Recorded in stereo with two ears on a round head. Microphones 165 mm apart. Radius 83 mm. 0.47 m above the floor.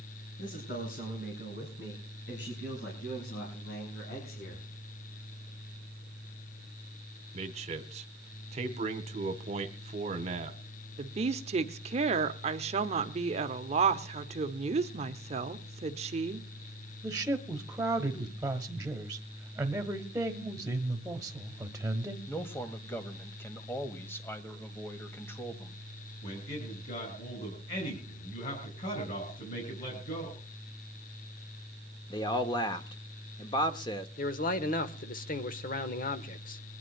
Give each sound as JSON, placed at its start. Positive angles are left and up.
{"t": 0.4, "sound": "a man speaking", "side_deg": 50, "distance_m": 5.5}
{"t": 7.3, "sound": "a man speaking", "side_deg": -40, "distance_m": 1.4}
{"t": 11.0, "sound": "a woman speaking", "side_deg": -40, "distance_m": 1.1}
{"t": 17.0, "sound": "a woman speaking", "side_deg": -10, "distance_m": 1.2}
{"t": 22.3, "sound": "a man speaking", "side_deg": 15, "distance_m": 2.0}
{"t": 26.2, "sound": "a man speaking", "side_deg": 50, "distance_m": 5.5}
{"t": 32.1, "sound": "a man speaking", "side_deg": 25, "distance_m": 1.2}
{"t": 34.2, "sound": "a man speaking", "side_deg": 50, "distance_m": 1.2}